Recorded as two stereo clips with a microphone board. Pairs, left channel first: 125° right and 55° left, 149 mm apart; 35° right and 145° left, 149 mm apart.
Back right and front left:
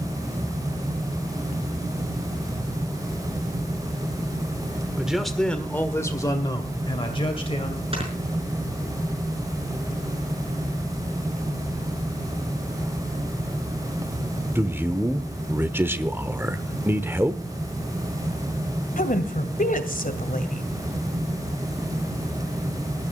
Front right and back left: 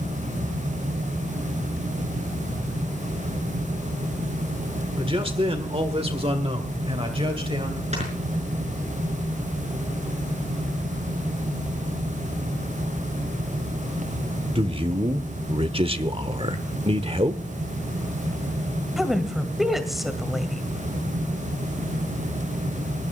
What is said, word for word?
But just then, all this was unknown, and I judged him Do you, rich as you are, need help? Heaven forbid, said the lady.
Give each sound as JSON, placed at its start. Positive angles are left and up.
{"t": 5.0, "sound": "a man speaking", "azimuth_deg": 135, "distance_m": 1.6}
{"t": 7.9, "sound": "snoring", "azimuth_deg": 105, "distance_m": 5.0}
{"t": 14.6, "sound": "a man speaking", "azimuth_deg": 125, "distance_m": 0.9}
{"t": 19.0, "sound": "a woman speaking", "azimuth_deg": -125, "distance_m": 1.8}